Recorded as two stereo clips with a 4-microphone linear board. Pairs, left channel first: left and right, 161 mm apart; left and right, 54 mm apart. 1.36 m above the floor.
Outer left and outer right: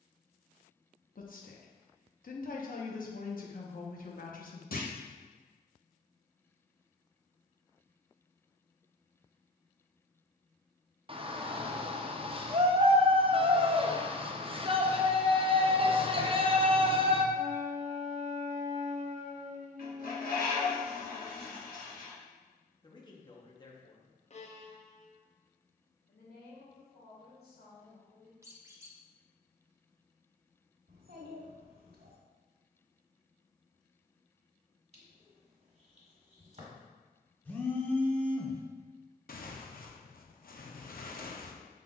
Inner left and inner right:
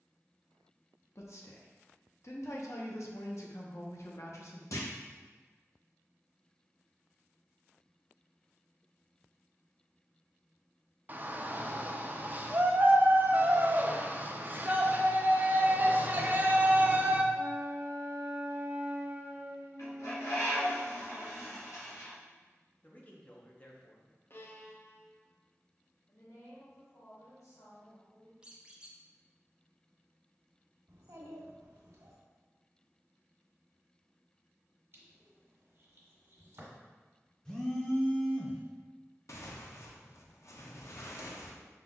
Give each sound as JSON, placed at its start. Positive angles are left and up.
{"t": 1.1, "sound": "a woman speaking", "side_deg": 60, "distance_m": 0.8}
{"t": 4.7, "sound": "a clunk", "side_deg": 65, "distance_m": 0.8}
{"t": 11.1, "sound": "a shout", "side_deg": -35, "distance_m": 0.5}
{"t": 17.3, "sound": "a flute", "side_deg": -50, "distance_m": 0.5}
{"t": 19.8, "sound": "a bird", "side_deg": 65, "distance_m": 1.1}
{"t": 22.8, "sound": "a man speaking", "side_deg": 30, "distance_m": 0.8}
{"t": 24.3, "sound": "a violin", "side_deg": 45, "distance_m": 0.5}
{"t": 26.1, "sound": "a woman speaking", "side_deg": 80, "distance_m": 1.7}
{"t": 28.4, "sound": "a squeak", "side_deg": -20, "distance_m": 0.6}
{"t": 30.9, "sound": "a child speaking", "side_deg": -85, "distance_m": 1.3}
{"t": 34.9, "sound": "crushing", "side_deg": -45, "distance_m": 1.7}
{"t": 37.5, "sound": "a phone buzzing", "side_deg": 10, "distance_m": 0.8}
{"t": 39.3, "sound": "tearing paper", "side_deg": 65, "distance_m": 0.6}